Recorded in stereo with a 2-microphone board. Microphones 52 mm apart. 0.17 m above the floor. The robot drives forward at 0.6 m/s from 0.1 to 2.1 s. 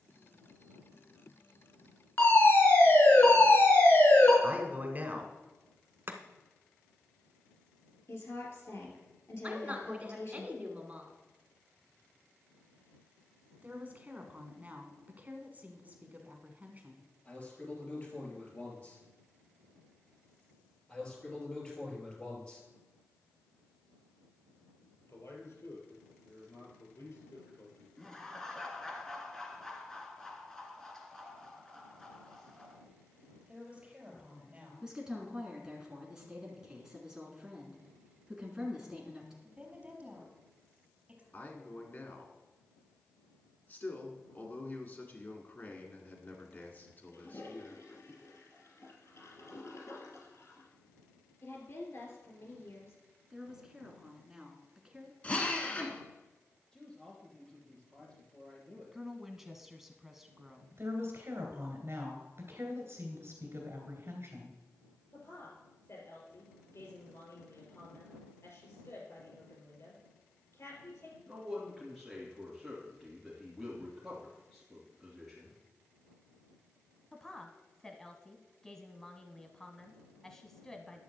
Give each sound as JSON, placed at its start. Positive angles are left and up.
{"t": 2.2, "sound": "a fire alarm", "side_deg": 45, "distance_m": 2.5}
{"t": 4.4, "sound": "a man speaking", "side_deg": -35, "distance_m": 1.6}
{"t": 6.1, "sound": "chopping", "side_deg": -45, "distance_m": 1.0}
{"t": 8.1, "sound": "a woman speaking", "side_deg": 60, "distance_m": 2.5}
{"t": 9.4, "sound": "a woman speaking", "side_deg": -30, "distance_m": 1.8}
{"t": 13.6, "sound": "a woman speaking", "side_deg": -35, "distance_m": 1.2}
{"t": 17.2, "sound": "a man speaking", "side_deg": 30, "distance_m": 3.5}
{"t": 20.9, "sound": "a man speaking", "side_deg": 20, "distance_m": 3.5}
{"t": 25.0, "sound": "a man speaking", "side_deg": 65, "distance_m": 3.0}
{"t": 28.0, "sound": "laughter", "side_deg": 10, "distance_m": 2.0}
{"t": 33.4, "sound": "a woman speaking", "side_deg": -25, "distance_m": 4.5}
{"t": 34.8, "sound": "a woman speaking", "side_deg": -10, "distance_m": 2.0}
{"t": 39.4, "sound": "a woman speaking", "side_deg": -25, "distance_m": 4.5}
{"t": 41.3, "sound": "a man speaking", "side_deg": 40, "distance_m": 1.9}
{"t": 47.1, "sound": "a toilet flushing", "side_deg": 65, "distance_m": 2.5}
{"t": 51.4, "sound": "a woman speaking", "side_deg": 55, "distance_m": 3.0}
{"t": 53.2, "sound": "a woman speaking", "side_deg": -10, "distance_m": 2.0}
{"t": 55.2, "sound": "a drill", "side_deg": 25, "distance_m": 1.5}
{"t": 56.7, "sound": "a man speaking", "side_deg": 15, "distance_m": 3.0}
{"t": 58.9, "sound": "a woman speaking", "side_deg": -5, "distance_m": 1.0}
{"t": 60.7, "sound": "a woman speaking", "side_deg": -55, "distance_m": 3.0}
{"t": 65.1, "sound": "a woman speaking", "side_deg": 65, "distance_m": 4.5}
{"t": 71.3, "sound": "a man speaking", "side_deg": 0, "distance_m": 3.0}
{"t": 77.1, "sound": "a woman speaking", "side_deg": 10, "distance_m": 1.1}